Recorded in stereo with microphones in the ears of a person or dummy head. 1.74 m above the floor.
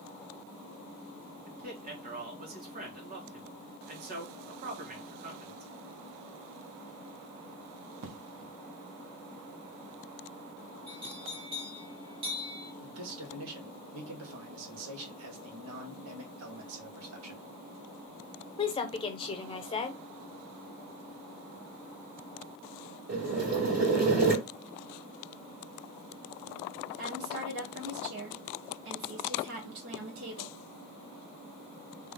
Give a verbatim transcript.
Pitt, after all, was his friend and loved him, and so a proper man for confidence. With this definition, we can define a sensation as the non-mnemic elements of a perception. Please don't begin shooting, I said. Adam started up from his chair and seized his hat which lay on the table.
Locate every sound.
1.5 s a man speaking: 45° right (ahead or behind), 1.5 m
8.0 s an explosion: 55° right (ahead or behind), 0.6 m
10.9 s a bell: 30° right (ahead or behind), 1.6 m
12.8 s a man speaking: 75° right (ahead or behind), 1.4 m
18.6 s a woman speaking: 30° left (ahead or behind), 0.7 m
23.1 s boiling: 45° right (ahead or behind), 2 m
27.0 s a woman speaking: 70° right (ahead or behind), 1.1 m